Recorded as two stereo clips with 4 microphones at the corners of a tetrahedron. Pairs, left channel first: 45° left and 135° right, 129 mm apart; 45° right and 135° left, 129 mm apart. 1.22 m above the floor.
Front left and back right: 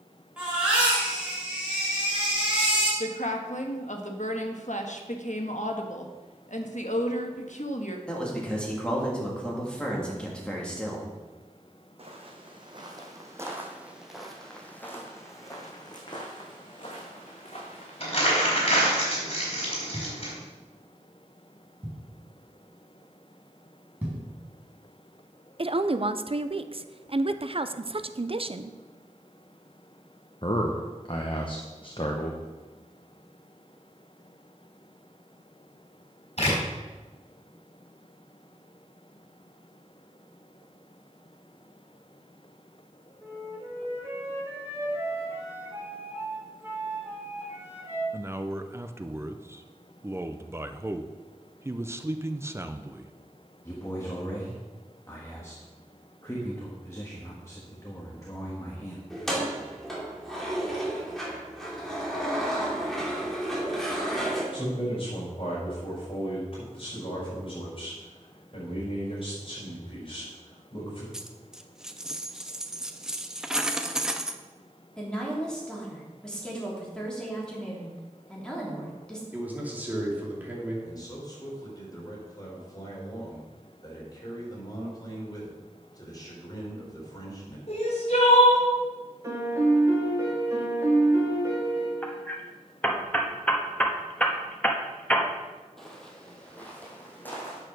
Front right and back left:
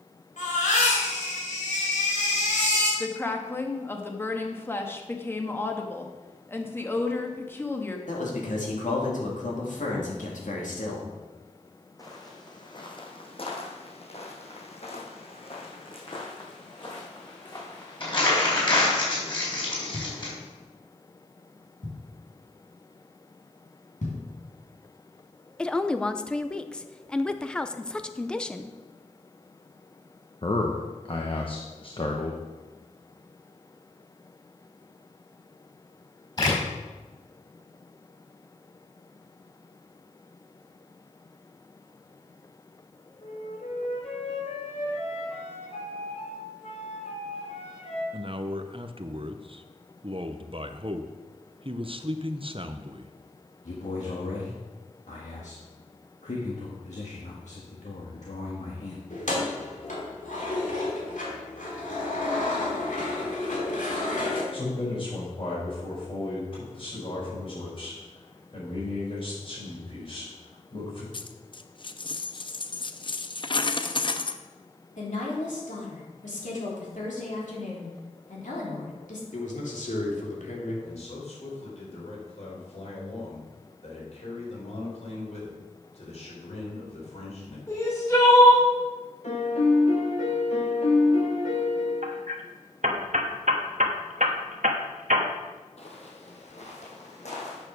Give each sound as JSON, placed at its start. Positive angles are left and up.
{"t": 0.4, "sound": "a baby crying", "azimuth_deg": -55, "distance_m": 4.0}
{"t": 3.0, "sound": "a woman speaking", "azimuth_deg": 30, "distance_m": 1.3}
{"t": 8.1, "sound": "a man speaking", "azimuth_deg": -35, "distance_m": 2.5}
{"t": 12.0, "sound": "footsteps", "azimuth_deg": -105, "distance_m": 2.5}
{"t": 18.0, "sound": "crumpling", "azimuth_deg": 5, "distance_m": 3.5}
{"t": 19.9, "sound": "a thud", "azimuth_deg": -55, "distance_m": 4.0}
{"t": 25.6, "sound": "a woman speaking", "azimuth_deg": -125, "distance_m": 0.5}
{"t": 30.4, "sound": "a man speaking", "azimuth_deg": 0, "distance_m": 1.0}
{"t": 36.4, "sound": "a door slam", "azimuth_deg": 10, "distance_m": 4.5}
{"t": 43.2, "sound": "a flute", "azimuth_deg": -65, "distance_m": 2.5}
{"t": 48.1, "sound": "a man speaking", "azimuth_deg": 160, "distance_m": 0.7}
{"t": 53.6, "sound": "a man speaking", "azimuth_deg": -20, "distance_m": 1.5}
{"t": 59.1, "sound": "keys jangling", "azimuth_deg": -40, "distance_m": 2.5}
{"t": 64.5, "sound": "a man speaking", "azimuth_deg": 0, "distance_m": 5.5}
{"t": 71.1, "sound": "a dropped coin", "azimuth_deg": -50, "distance_m": 0.6}
{"t": 75.0, "sound": "a woman speaking", "azimuth_deg": -40, "distance_m": 3.0}
{"t": 79.3, "sound": "a man speaking", "azimuth_deg": -60, "distance_m": 2.5}
{"t": 80.8, "sound": "a man speaking", "azimuth_deg": -15, "distance_m": 3.5}
{"t": 87.7, "sound": "crying", "azimuth_deg": 15, "distance_m": 4.0}
{"t": 89.2, "sound": "a piano", "azimuth_deg": -70, "distance_m": 2.5}
{"t": 92.0, "sound": "hammering", "azimuth_deg": 125, "distance_m": 1.1}
{"t": 95.8, "sound": "footsteps", "azimuth_deg": -40, "distance_m": 2.0}